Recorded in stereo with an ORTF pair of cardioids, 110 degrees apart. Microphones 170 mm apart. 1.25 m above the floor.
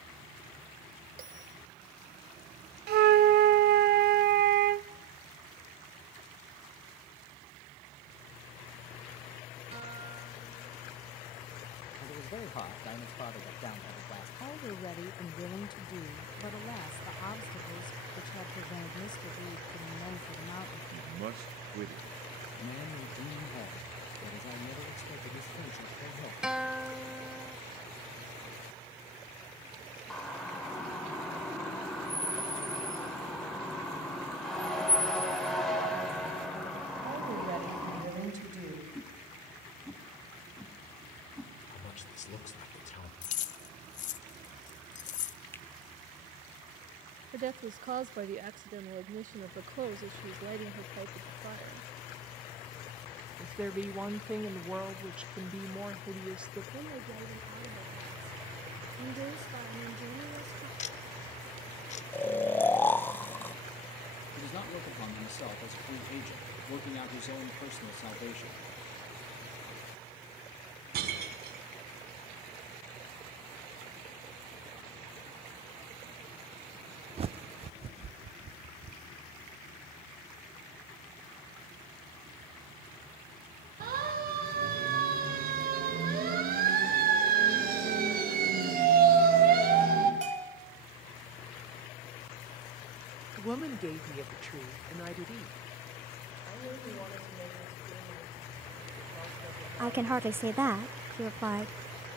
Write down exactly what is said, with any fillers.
It was very hot, Diamond's father got down by the west. All were ready and willing to do, but alas, the obstacles which had prevented Mister Reed putting men for the mountain. Much with it. Man may dream hard, but as I never expected this thing should play help. All were ready and willing to do. How much this looks like the town. Her death was caused by the accidental ignition of the coals as she was lighting her pipe with the fire. If there be one thing in the world which can be more hideous than the driving animals, induced by an ingenious He does not look upon himself as a free agent, working out his own personal salvation. The woman gave me of the tree, and I did eat. I can hardly say that, he replied.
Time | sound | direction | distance
1.2 | a bell | 55° right | 4 m
2.9 | a flute | 70° right | 0.8 m
9.7 | a guitar | 35° right | 5.5 m
12.0 | a man speaking | 35° left | 1.5 m
14.4 | a woman speaking | 25° left | 1.0 m
20.9 | a man speaking | 65° right | 0.8 m
22.6 | a man speaking | 45° left | 1.7 m
26.4 | a guitar | 5° right | 0.5 m
30.1 | a siren | 5° left | 6 m
37.0 | a woman speaking | 45° right | 7 m
38.9 | a whoosh | straight ahead | 3.5 m
41.7 | a man speaking | 45° left | 4 m
43.2 | keys jangling | 50° left | 0.5 m
45.5 | a finger snap | 15° left | 1.5 m
47.3 | a woman speaking | 50° right | 0.7 m
53.4 | a woman speaking | 5° right | 1.2 m
56.7 | a woman speaking | 40° right | 2.5 m
60.8 | ticking | 45° left | 1.5 m
62.1 | snoring | 15° left | 1.0 m
64.4 | a man speaking | 45° left | 2.5 m
70.9 | breaking glass | 65° right | 6 m
77.2 | a bird | 35° right | 0.5 m
83.8 | a siren | 60° right | 4.5 m
90.2 | a bell | 40° right | 4 m
93.4 | a woman speaking | straight ahead | 0.7 m
96.5 | a woman speaking | 15° left | 6.5 m
99.8 | a woman speaking | 15° right | 0.5 m